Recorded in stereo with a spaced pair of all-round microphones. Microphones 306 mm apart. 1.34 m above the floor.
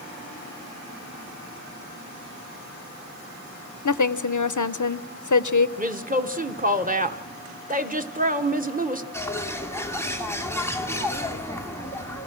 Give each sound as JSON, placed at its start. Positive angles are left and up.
{"t": 3.9, "sound": "a woman speaking", "side_deg": 70, "distance_m": 0.6}
{"t": 5.8, "sound": "a woman speaking", "side_deg": -25, "distance_m": 1.2}
{"t": 9.1, "sound": "a bird", "side_deg": 10, "distance_m": 1.8}